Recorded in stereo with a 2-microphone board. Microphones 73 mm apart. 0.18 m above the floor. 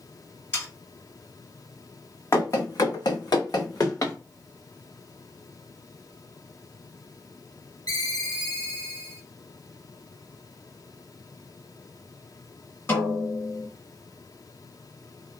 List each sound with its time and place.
0.5 s sawing: 30° left (ahead or behind), 2 m
2.3 s running footsteps: 45° left (ahead or behind), 1.0 m
7.9 s a ringtone: 65° left (ahead or behind), 1.8 m
12.9 s a snare drum: 30° left (ahead or behind), 2 m